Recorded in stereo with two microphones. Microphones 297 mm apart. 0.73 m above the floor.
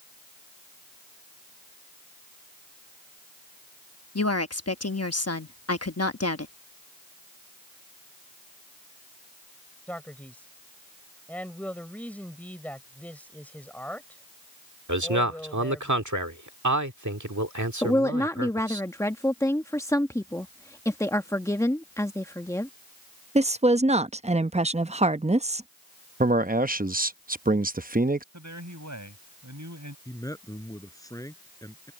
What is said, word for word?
You are expecting your son. I could not doubt it. Socrates. And will the reason be that this is his art? Does not. On the contrary, I think it will answer my purpose. But will it not be rather a dreadful thing for some people, if they are forgiven as they forgive? This was not an impression of hardness. From our ashes springs the phoenix. There he lay, a new and he met them with a frank and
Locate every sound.
4.2 s a woman speaking: 55° left (ahead or behind)
9.9 s a man speaking: 5° left (ahead or behind)
14.9 s a man speaking: 75° right (ahead or behind)
17.8 s a woman speaking: 10° left (ahead or behind)
23.4 s a woman speaking: 20° right (ahead or behind)
26.2 s a man speaking: 30° right (ahead or behind)
28.3 s a man speaking: 70° right (ahead or behind)
30.1 s a man speaking: 10° left (ahead or behind)